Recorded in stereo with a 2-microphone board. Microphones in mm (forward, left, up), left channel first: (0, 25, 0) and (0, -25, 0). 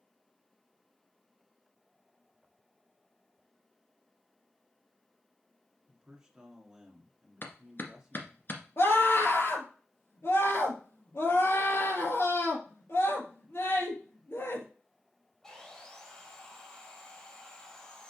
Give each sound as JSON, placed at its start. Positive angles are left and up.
{"t": 5.9, "sound": "a man speaking", "side_deg": -15, "distance_m": 2.0}
{"t": 7.4, "sound": "a clap", "side_deg": 45, "distance_m": 1.7}
{"t": 8.8, "sound": "a scream", "side_deg": 55, "distance_m": 2.5}
{"t": 15.4, "sound": "sawing", "side_deg": 15, "distance_m": 2.5}